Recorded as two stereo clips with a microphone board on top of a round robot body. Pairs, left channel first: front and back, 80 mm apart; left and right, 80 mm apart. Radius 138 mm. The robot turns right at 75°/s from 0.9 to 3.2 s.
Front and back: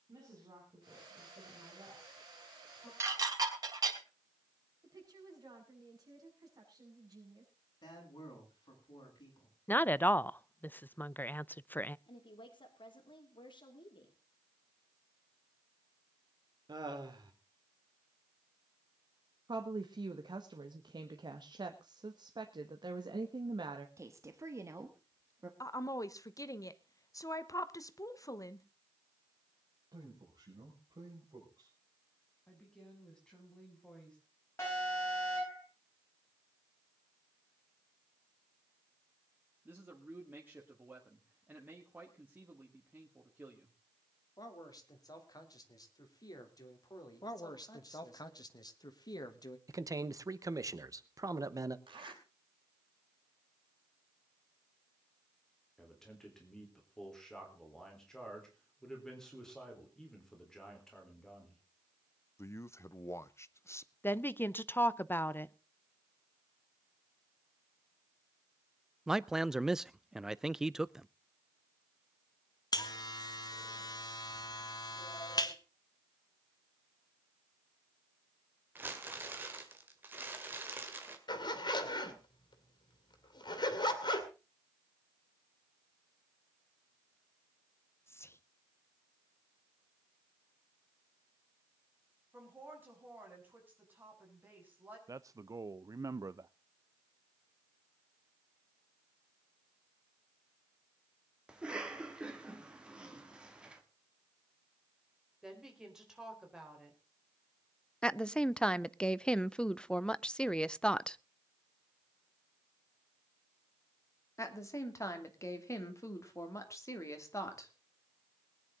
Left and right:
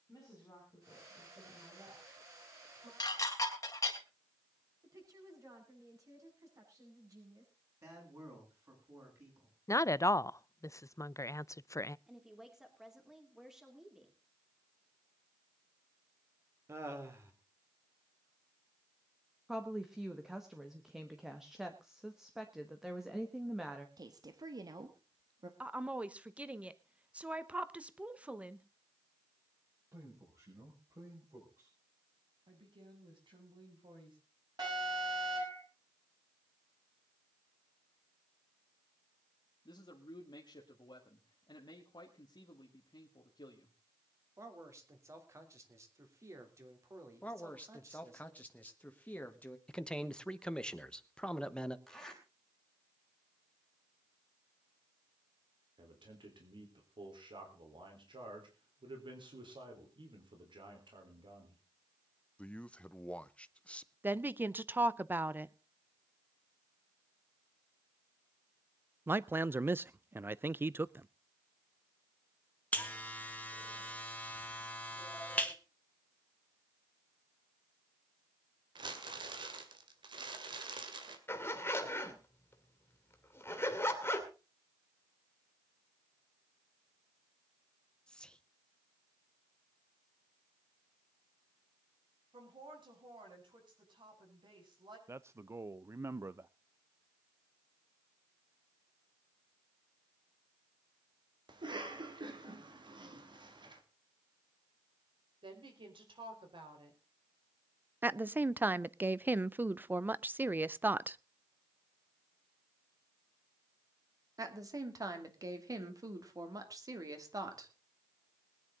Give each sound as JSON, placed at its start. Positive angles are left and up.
{"t": 0.1, "sound": "a woman speaking", "azimuth_deg": 135, "distance_m": 6.5}
{"t": 3.0, "sound": "dishes clattering", "azimuth_deg": 125, "distance_m": 3.0}
{"t": 4.8, "sound": "a woman speaking", "azimuth_deg": -140, "distance_m": 7.0}
{"t": 7.8, "sound": "a man speaking", "azimuth_deg": -40, "distance_m": 9.5}
{"t": 9.7, "sound": "a woman speaking", "azimuth_deg": 60, "distance_m": 0.5}
{"t": 12.1, "sound": "a woman speaking", "azimuth_deg": -5, "distance_m": 3.0}
{"t": 16.7, "sound": "laughter", "azimuth_deg": -150, "distance_m": 2.5}
{"t": 19.5, "sound": "a woman speaking", "azimuth_deg": -175, "distance_m": 1.6}
{"t": 24.0, "sound": "a woman speaking", "azimuth_deg": -130, "distance_m": 1.5}
{"t": 25.6, "sound": "a woman speaking", "azimuth_deg": -20, "distance_m": 1.3}
{"t": 29.9, "sound": "a man speaking", "azimuth_deg": -145, "distance_m": 6.0}
{"t": 32.5, "sound": "a woman speaking", "azimuth_deg": -80, "distance_m": 7.5}
{"t": 34.6, "sound": "an alarm", "azimuth_deg": -55, "distance_m": 10.0}
{"t": 39.6, "sound": "a man speaking", "azimuth_deg": 115, "distance_m": 2.0}
{"t": 44.4, "sound": "a man speaking", "azimuth_deg": -40, "distance_m": 3.0}
{"t": 47.2, "sound": "a man speaking", "azimuth_deg": 20, "distance_m": 1.5}
{"t": 49.7, "sound": "a man speaking", "azimuth_deg": 165, "distance_m": 1.3}
{"t": 51.9, "sound": "a zipper", "azimuth_deg": 175, "distance_m": 3.5}
{"t": 55.8, "sound": "a man speaking", "azimuth_deg": -85, "distance_m": 4.0}
{"t": 62.4, "sound": "a man speaking", "azimuth_deg": 25, "distance_m": 1.0}
{"t": 64.0, "sound": "a woman speaking", "azimuth_deg": -45, "distance_m": 0.8}
{"t": 69.1, "sound": "a man speaking", "azimuth_deg": -105, "distance_m": 0.5}
{"t": 72.7, "sound": "a buzzer", "azimuth_deg": 20, "distance_m": 1.8}
{"t": 78.8, "sound": "crumpling", "azimuth_deg": -115, "distance_m": 2.0}
{"t": 81.3, "sound": "a zipper", "azimuth_deg": 25, "distance_m": 2.5}
{"t": 88.1, "sound": "whispering", "azimuth_deg": 20, "distance_m": 1.1}
{"t": 92.3, "sound": "a woman speaking", "azimuth_deg": -110, "distance_m": 6.5}
{"t": 95.1, "sound": "a man speaking", "azimuth_deg": -140, "distance_m": 0.6}
{"t": 101.5, "sound": "a cough", "azimuth_deg": -105, "distance_m": 2.5}
{"t": 105.4, "sound": "a woman speaking", "azimuth_deg": -95, "distance_m": 4.5}
{"t": 108.0, "sound": "a woman speaking", "azimuth_deg": -65, "distance_m": 0.7}
{"t": 114.4, "sound": "a woman speaking", "azimuth_deg": -50, "distance_m": 3.0}